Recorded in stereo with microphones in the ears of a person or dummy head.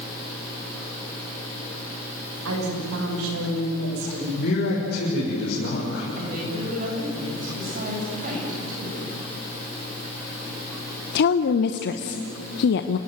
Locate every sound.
2.5 s a woman speaking: 75° right (ahead or behind), 7.5 m
4.3 s a man speaking: 60° left (ahead or behind), 6.5 m
6.2 s a woman speaking: 45° right (ahead or behind), 8 m
11.2 s a woman speaking: 60° left (ahead or behind), 0.9 m